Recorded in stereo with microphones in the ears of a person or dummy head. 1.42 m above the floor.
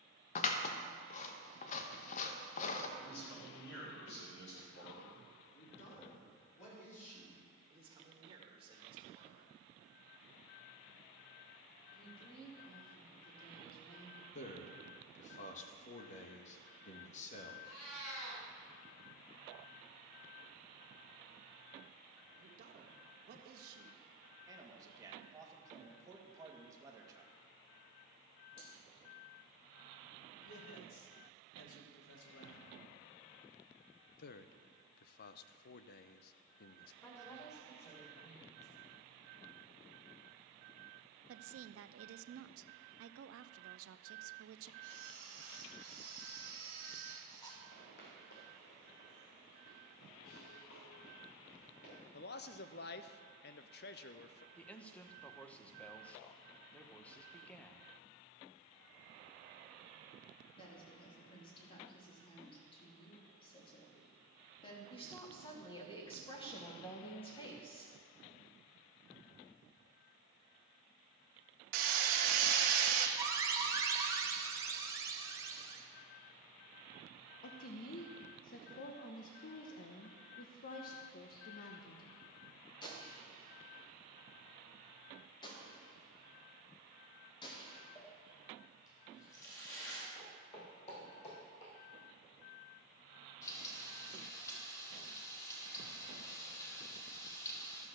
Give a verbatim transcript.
That is fucking nearer, said Mister Parker. We're done. What is she? It is coming nearer, said Mister Parker. You dream often of the days when... Third, to fast four days in the cell. We're done. What is she? Animals, again, often play an important part in this weather chart. Yes, answered Professor Lamb. Third, to fast four days in the... But let us consider the means. But seeing that it is not, I go after those objects for which I... The losses of life and of treasure were... For the instant the horses' bells stopped, their voices began. That is because the prince did not kiss his hand to you, said Sophie. Then we stopped suddenly at the expression of Valmine's face. Ottilie set forth on this curious errand with thrice the force demanded.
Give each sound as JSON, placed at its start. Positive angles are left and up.
{"t": 0.3, "sound": "scissors", "side_deg": 45, "distance_m": 1.0}
{"t": 3.0, "sound": "a man speaking", "side_deg": 75, "distance_m": 5.5}
{"t": 5.5, "sound": "a man speaking", "side_deg": 50, "distance_m": 4.5}
{"t": 7.7, "sound": "a man speaking", "side_deg": -30, "distance_m": 1.5}
{"t": 11.9, "sound": "a woman speaking", "side_deg": 35, "distance_m": 3.0}
{"t": 14.3, "sound": "a man speaking", "side_deg": 45, "distance_m": 1.3}
{"t": 17.6, "sound": "a cat meowing", "side_deg": 75, "distance_m": 4.5}
{"t": 22.4, "sound": "a man speaking", "side_deg": -55, "distance_m": 1.4}
{"t": 24.5, "sound": "a man speaking", "side_deg": -20, "distance_m": 1.7}
{"t": 28.6, "sound": "cutlery clinking", "side_deg": 70, "distance_m": 4.0}
{"t": 30.4, "sound": "a man speaking", "side_deg": 80, "distance_m": 2.0}
{"t": 34.2, "sound": "a man speaking", "side_deg": 55, "distance_m": 0.6}
{"t": 37.0, "sound": "a woman speaking", "side_deg": 15, "distance_m": 2.5}
{"t": 41.3, "sound": "a woman speaking", "side_deg": -70, "distance_m": 0.5}
{"t": 44.8, "sound": "a camera shutter", "side_deg": 40, "distance_m": 4.0}
{"t": 47.7, "sound": "footsteps", "side_deg": 60, "distance_m": 3.0}
{"t": 52.1, "sound": "a man speaking", "side_deg": 55, "distance_m": 0.5}
{"t": 54.5, "sound": "a man speaking", "side_deg": 10, "distance_m": 0.9}
{"t": 60.6, "sound": "a woman speaking", "side_deg": 35, "distance_m": 2.5}
{"t": 64.9, "sound": "a woman speaking", "side_deg": 30, "distance_m": 1.6}
{"t": 71.7, "sound": "hammering", "side_deg": -55, "distance_m": 1.2}
{"t": 73.2, "sound": "an alarm", "side_deg": -15, "distance_m": 1.0}
{"t": 77.4, "sound": "a woman speaking", "side_deg": 50, "distance_m": 0.8}
{"t": 82.8, "sound": "a gunshot", "side_deg": 30, "distance_m": 2.0}
{"t": 88.0, "sound": "crumpling", "side_deg": 20, "distance_m": 5.0}
{"t": 90.2, "sound": "footsteps", "side_deg": 30, "distance_m": 5.0}
{"t": 93.4, "sound": "frying", "side_deg": 20, "distance_m": 1.9}